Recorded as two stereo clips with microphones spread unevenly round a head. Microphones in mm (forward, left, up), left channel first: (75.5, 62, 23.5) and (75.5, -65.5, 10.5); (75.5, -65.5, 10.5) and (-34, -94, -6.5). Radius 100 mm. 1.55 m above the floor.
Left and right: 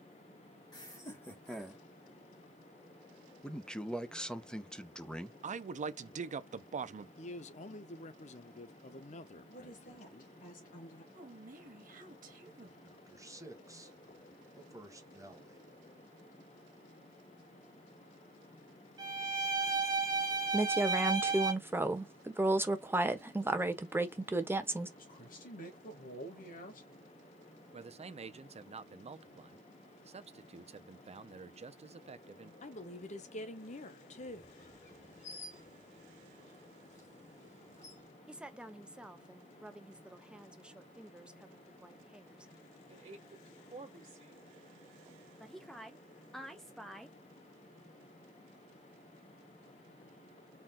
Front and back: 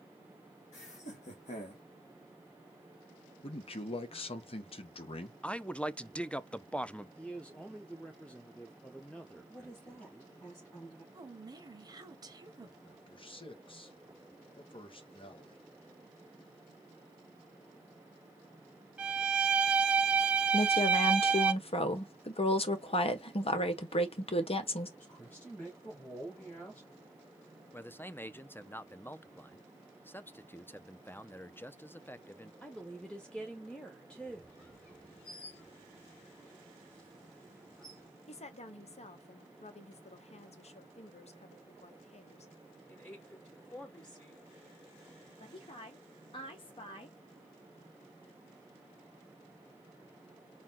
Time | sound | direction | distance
0.7 | laughter | 45° left | 2 m
3.4 | a man speaking | 10° left | 0.9 m
5.4 | a man speaking | 65° right | 0.6 m
7.2 | a man speaking | 90° left | 0.6 m
9.5 | a woman speaking | 90° left | 1.6 m
11.1 | a woman speaking | 115° right | 1.5 m
12.8 | a man speaking | 25° right | 1.5 m
19.0 | a violin | 75° right | 1.0 m
20.5 | a woman speaking | 15° right | 1.3 m
25.0 | a man speaking | 100° left | 1.1 m
27.7 | a man speaking | 60° right | 0.7 m
32.6 | a woman speaking | 95° left | 0.8 m
34.2 | a squeak | 95° left | 2.5 m
38.3 | a woman speaking | 10° right | 1.1 m
42.9 | a woman speaking | 55° right | 1.6 m
45.4 | a woman speaking | 5° left | 0.8 m